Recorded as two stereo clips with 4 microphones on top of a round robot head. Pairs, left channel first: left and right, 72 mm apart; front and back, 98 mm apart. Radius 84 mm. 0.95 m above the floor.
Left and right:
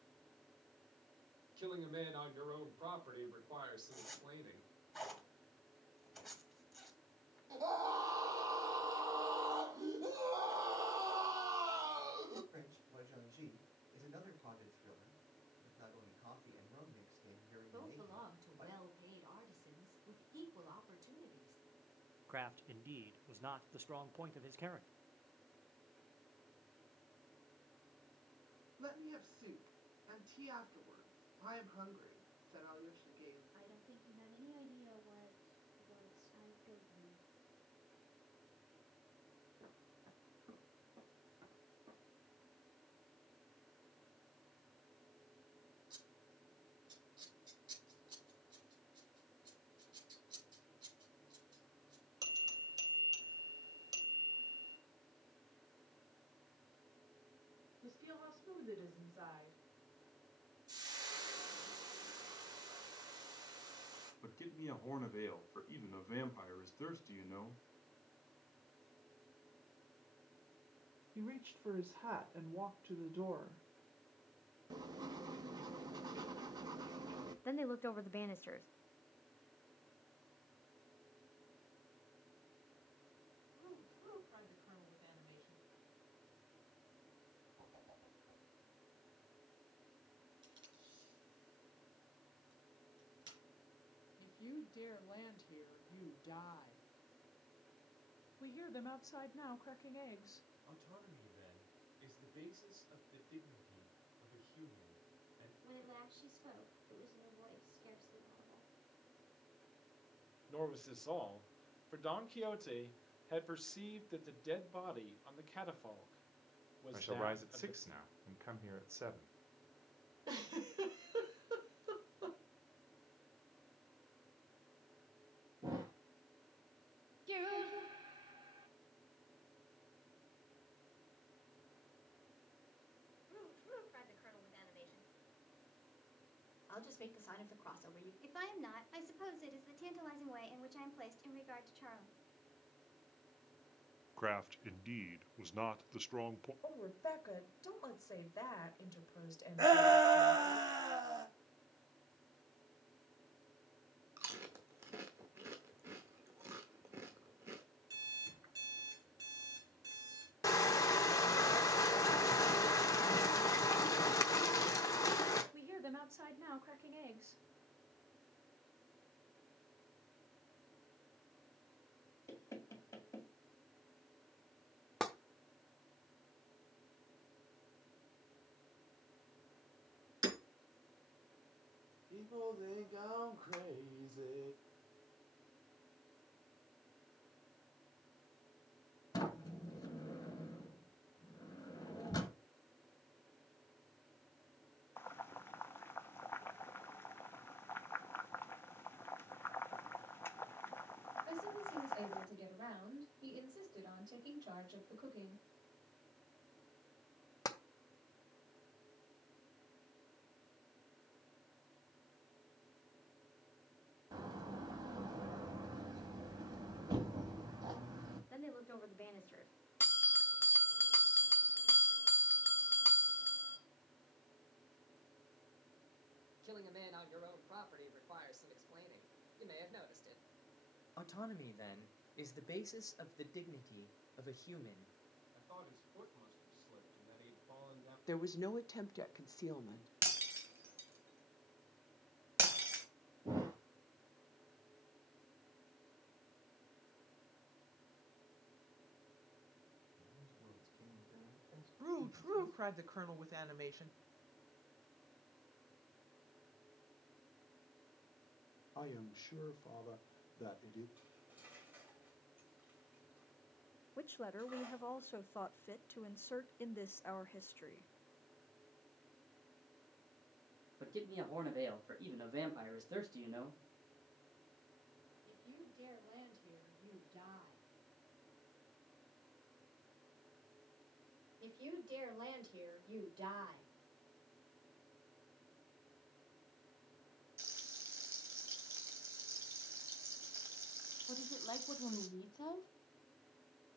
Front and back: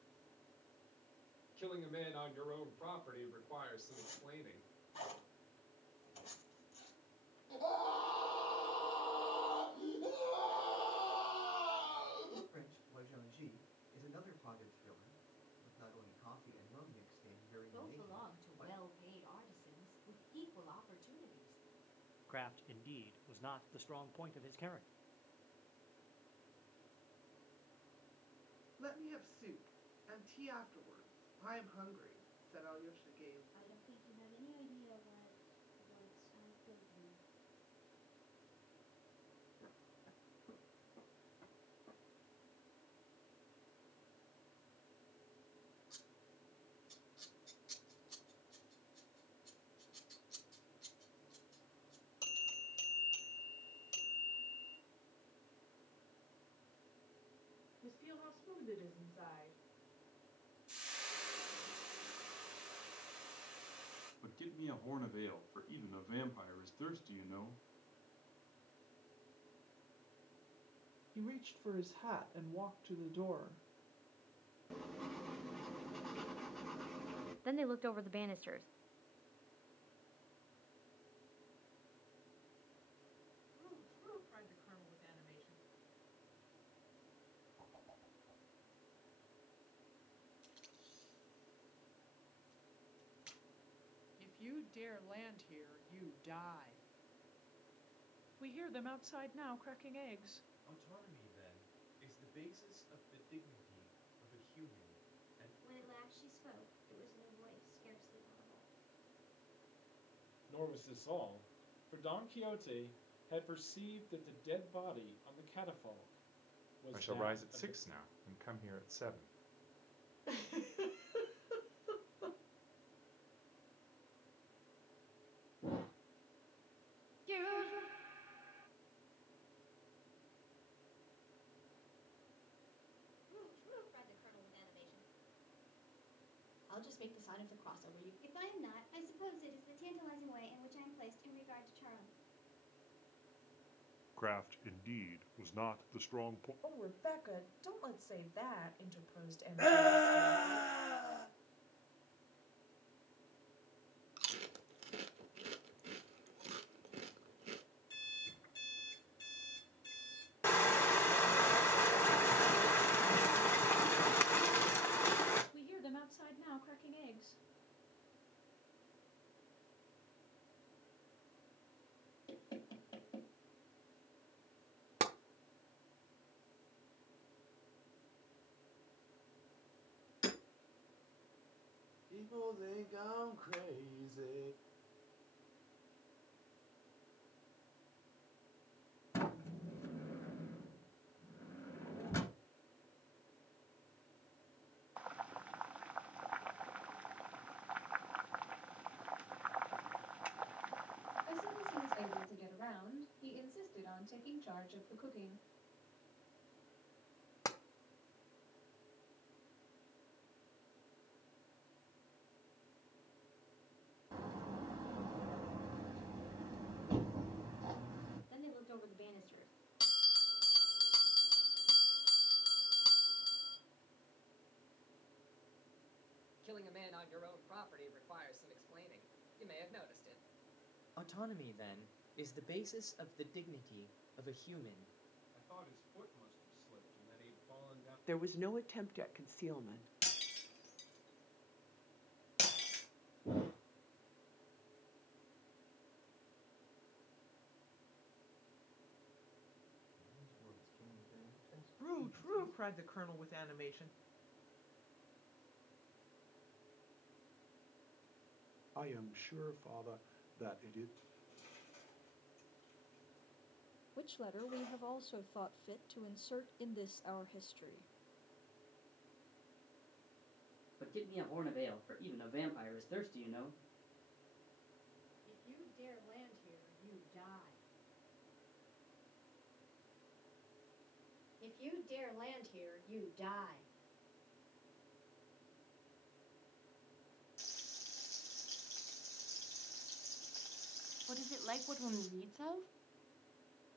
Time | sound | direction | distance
1.6 | a man speaking | 75° right | 3.5 m
3.9 | a zipper | 5° left | 3 m
7.5 | a scream | 50° right | 2.5 m
12.5 | a man speaking | 55° right | 4.5 m
17.7 | a woman speaking | 55° right | 3.5 m
22.3 | a man speaking | 55° right | 0.6 m
28.8 | a woman speaking | 100° right | 3 m
33.5 | a woman speaking | 55° right | 2 m
39.6 | footsteps | 50° right | 4.5 m
45.9 | scissors | 90° right | 5 m
52.2 | a bell | 60° right | 5.5 m
57.8 | a woman speaking | 55° right | 5.5 m
60.7 | frying | 100° right | 1.8 m
64.2 | a man speaking | 45° left | 2.5 m
71.2 | a woman speaking | 135° right | 0.9 m
74.7 | writing | 85° right | 0.9 m
77.5 | a woman speaking | 115° left | 0.6 m
83.6 | a woman speaking | 90° right | 5 m
87.6 | a whoosh | 95° right | 4.5 m
90.4 | tape being pulled | 95° right | 4.5 m
94.2 | a woman speaking | 90° left | 1.2 m
98.4 | a woman speaking | 100° left | 0.9 m
100.7 | a man speaking | 95° right | 5 m
105.6 | a woman speaking | 90° right | 4.5 m
110.5 | a man speaking | 5° left | 1.7 m
116.9 | a man speaking | 125° right | 1.1 m
120.3 | a giggle | 65° right | 1.6 m
125.6 | a thud | 55° right | 3.5 m
127.3 | singing | 110° right | 0.6 m
133.3 | a woman speaking | 20° left | 3 m
136.7 | a woman speaking | 30° left | 2.5 m
138.2 | a woman speaking | straight ahead | 2.5 m
144.2 | a man speaking | 15° right | 0.6 m
146.6 | a woman speaking | 55° left | 1.8 m
149.6 | a shout | 60° right | 2.5 m
154.2 | chewing | 150° right | 0.6 m
157.9 | an alarm clock | 55° right | 6 m
160.4 | crushing | 60° left | 0.7 m
165.5 | a woman speaking | 40° right | 2.0 m
172.3 | knocking | 45° left | 2 m
175.0 | tapping | straight behind | 0.6 m
180.2 | hammering | 60° right | 4 m
182.1 | singing | 125° right | 0.8 m
183.5 | tapping | 70° left | 1.2 m
189.1 | a sliding door | 60° left | 1.9 m
195.0 | boiling | 110° left | 0.6 m
201.3 | a woman speaking | 70° right | 4 m
207.4 | tapping | 55° left | 0.8 m
214.1 | a door slam | 120° right | 1.3 m
218.3 | a woman speaking | 25° left | 2.5 m
219.8 | a bell | 35° left | 0.5 m
226.4 | a man speaking | 105° right | 1.5 m
231.0 | a man speaking | 55° left | 1.2 m
235.3 | a man speaking | 85° right | 4.5 m
238.1 | a woman speaking | 70° left | 0.8 m
240.0 | breaking glass | 35° right | 1.7 m
243.2 | a thud | 65° right | 4 m
250.0 | a man speaking | 70° right | 5.5 m
251.8 | a woman speaking | 65° right | 1.0 m
258.8 | a man speaking | 110° left | 1.0 m
261.0 | cutlery clinking | 25° right | 3 m
264.0 | a woman speaking | 30° left | 0.5 m
270.8 | a man speaking | 60° right | 1.9 m
275.2 | a woman speaking | 75° right | 4.5 m
281.4 | a woman speaking | 80° right | 4.5 m
287.4 | frying | 65° right | 0.8 m
291.1 | a woman speaking | 100° left | 1.2 m